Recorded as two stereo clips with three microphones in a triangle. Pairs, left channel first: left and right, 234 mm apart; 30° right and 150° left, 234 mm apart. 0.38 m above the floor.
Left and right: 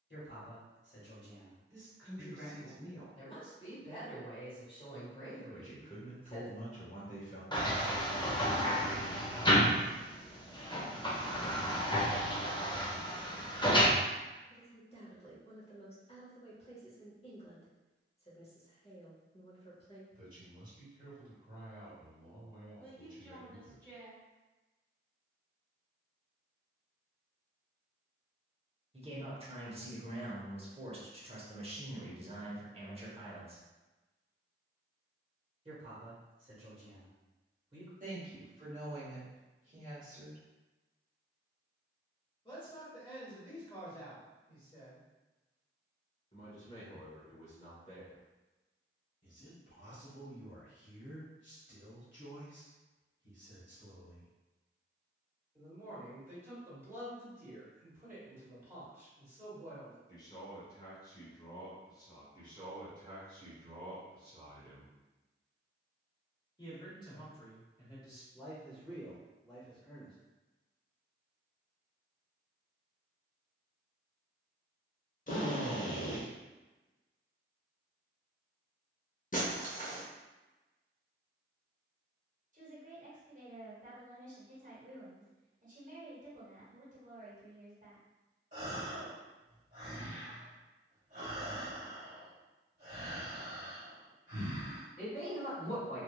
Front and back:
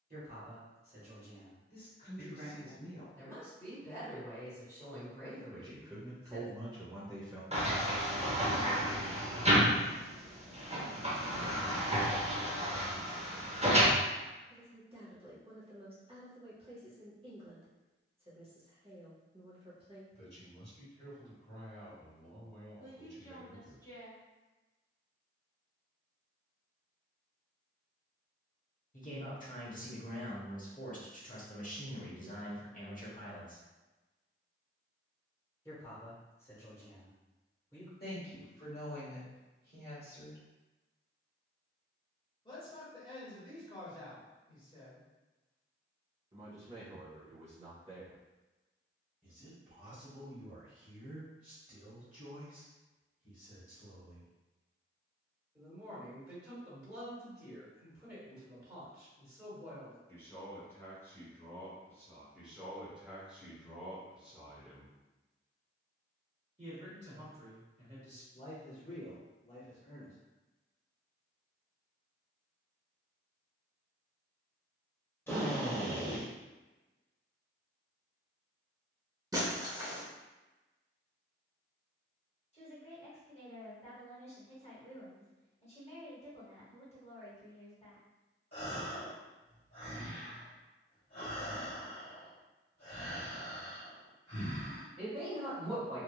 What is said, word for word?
Here, Papa, said Georgiana. This couldn't Treat you Granny to a see? meal. There must be better ways of showing But you bravery. couldn't have told much of what they felt inside if you didn't ask. "It's undoubtedly one of the most out of the way places in England," said Missus Hale in one of her plain But you must be careful to cry out a long way off Will you what you have join us, ordered. Jack? He gave up trying to see the ground and was forced to trust the machinery designed for amateur pilots. Here, Papa, said Georgiana. Will you Thank you for knowing it, he answered. Let's knock the ends of these cars out, he said. To my dismay, however, it was not there. Is it possible you are here still, Joyce? He said slowly. In the morning, they took the blood of the deer and put it into the punch, and so boiled it. We saw a taxi draw beside. We saw a taxi draw beside him. He had written to Humphrey and had dis- Life is real, life is earnest. She was a great excavator of Babylonish and Hittite ruins, and she married a diplomat who went to glory three years back. It may not look like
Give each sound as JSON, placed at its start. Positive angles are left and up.
{"t": 0.1, "sound": "a man speaking", "azimuth_deg": 115, "distance_m": 1.4}
{"t": 1.7, "sound": "a woman speaking", "azimuth_deg": -20, "distance_m": 1.8}
{"t": 3.2, "sound": "a woman speaking", "azimuth_deg": 40, "distance_m": 1.5}
{"t": 5.5, "sound": "a man speaking", "azimuth_deg": 95, "distance_m": 1.0}
{"t": 7.5, "sound": "a sliding door", "azimuth_deg": 135, "distance_m": 0.5}
{"t": 14.5, "sound": "a woman speaking", "azimuth_deg": 115, "distance_m": 1.0}
{"t": 20.1, "sound": "a man speaking", "azimuth_deg": -50, "distance_m": 1.7}
{"t": 22.8, "sound": "a woman speaking", "azimuth_deg": 15, "distance_m": 1.1}
{"t": 28.9, "sound": "a man speaking", "azimuth_deg": -45, "distance_m": 0.9}
{"t": 35.6, "sound": "a man speaking", "azimuth_deg": -90, "distance_m": 1.2}
{"t": 38.0, "sound": "a woman speaking", "azimuth_deg": -50, "distance_m": 1.3}
{"t": 42.5, "sound": "a man speaking", "azimuth_deg": 25, "distance_m": 1.4}
{"t": 46.3, "sound": "a man speaking", "azimuth_deg": 115, "distance_m": 0.9}
{"t": 49.2, "sound": "a man speaking", "azimuth_deg": 105, "distance_m": 1.6}
{"t": 55.5, "sound": "a man speaking", "azimuth_deg": -155, "distance_m": 1.5}
{"t": 60.1, "sound": "a man speaking", "azimuth_deg": 35, "distance_m": 1.0}
{"t": 62.4, "sound": "a man speaking", "azimuth_deg": -130, "distance_m": 1.2}
{"t": 66.6, "sound": "a man speaking", "azimuth_deg": 140, "distance_m": 1.5}
{"t": 68.3, "sound": "a man speaking", "azimuth_deg": 0, "distance_m": 1.0}
{"t": 75.3, "sound": "a drill", "azimuth_deg": 45, "distance_m": 0.8}
{"t": 79.3, "sound": "breaking glass", "azimuth_deg": 90, "distance_m": 0.6}
{"t": 82.5, "sound": "a woman speaking", "azimuth_deg": -70, "distance_m": 1.3}
{"t": 88.5, "sound": "a gasp", "azimuth_deg": -50, "distance_m": 1.8}
{"t": 95.0, "sound": "a man speaking", "azimuth_deg": 110, "distance_m": 1.2}